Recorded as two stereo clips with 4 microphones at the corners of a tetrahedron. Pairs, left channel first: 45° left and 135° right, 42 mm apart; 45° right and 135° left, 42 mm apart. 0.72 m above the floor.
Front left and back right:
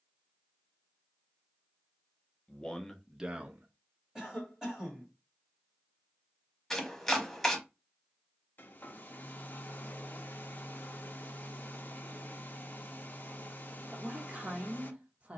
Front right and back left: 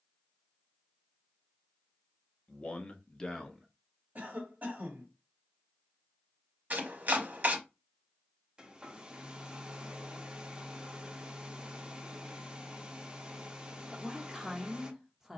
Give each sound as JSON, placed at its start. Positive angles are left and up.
{"t": 2.5, "sound": "a man speaking", "azimuth_deg": 0, "distance_m": 0.7}
{"t": 4.2, "sound": "a cough", "azimuth_deg": 160, "distance_m": 1.7}
{"t": 6.7, "sound": "chopping", "azimuth_deg": 125, "distance_m": 0.7}
{"t": 8.6, "sound": "a hair dryer", "azimuth_deg": 75, "distance_m": 0.5}
{"t": 13.9, "sound": "a woman speaking", "azimuth_deg": -155, "distance_m": 0.9}